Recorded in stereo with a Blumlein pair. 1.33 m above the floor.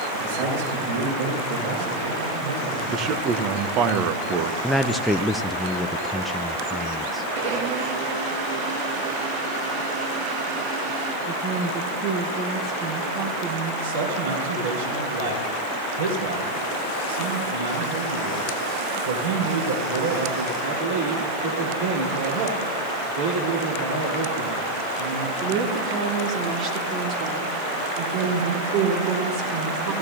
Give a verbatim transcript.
The ship was on fire at port. The magistrate listened to me with attention and kindness. Such an observation of life, his life, seemed beyond his view, for he knew that no one else would ever leave if the king were up. David would have been all open. Move the panels and wash the clothes well. Again, he pulled the glass from the top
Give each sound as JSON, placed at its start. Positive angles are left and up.
{"t": 0.1, "sound": "a man speaking", "azimuth_deg": -60, "distance_m": 7.0}
{"t": 2.9, "sound": "a man speaking", "azimuth_deg": -30, "distance_m": 1.2}
{"t": 4.6, "sound": "a man speaking", "azimuth_deg": 5, "distance_m": 0.5}
{"t": 7.3, "sound": "a blender", "azimuth_deg": -50, "distance_m": 4.5}
{"t": 11.2, "sound": "a woman speaking", "azimuth_deg": -35, "distance_m": 1.2}
{"t": 13.8, "sound": "a man speaking", "azimuth_deg": -70, "distance_m": 5.0}
{"t": 20.6, "sound": "a man speaking", "azimuth_deg": -60, "distance_m": 3.5}
{"t": 25.4, "sound": "a woman speaking", "azimuth_deg": -35, "distance_m": 2.0}
{"t": 27.9, "sound": "a woman speaking", "azimuth_deg": -45, "distance_m": 5.0}